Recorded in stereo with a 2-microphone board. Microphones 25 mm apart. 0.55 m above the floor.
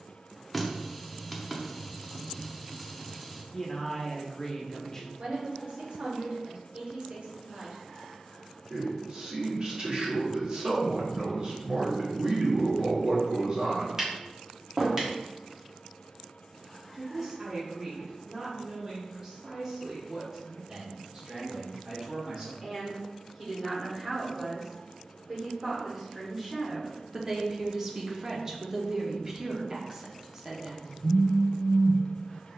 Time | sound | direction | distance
0.5 | a running tap | centre (ahead or behind) | 0.6 m
3.5 | a man speaking | 20° left (ahead or behind) | 0.7 m
5.2 | a woman speaking | 55° right (ahead or behind) | 1.9 m
8.7 | a man speaking | 35° right (ahead or behind) | 1.6 m
14.0 | tapping | 20° right (ahead or behind) | 1.2 m
16.9 | a woman speaking | 25° right (ahead or behind) | 1.1 m
20.7 | a man speaking | 35° right (ahead or behind) | 1.7 m
22.6 | a woman speaking | 15° right (ahead or behind) | 1.8 m
27.1 | a woman speaking | 20° right (ahead or behind) | 0.7 m
31.0 | a phone buzzing | 10° right (ahead or behind) | 1.3 m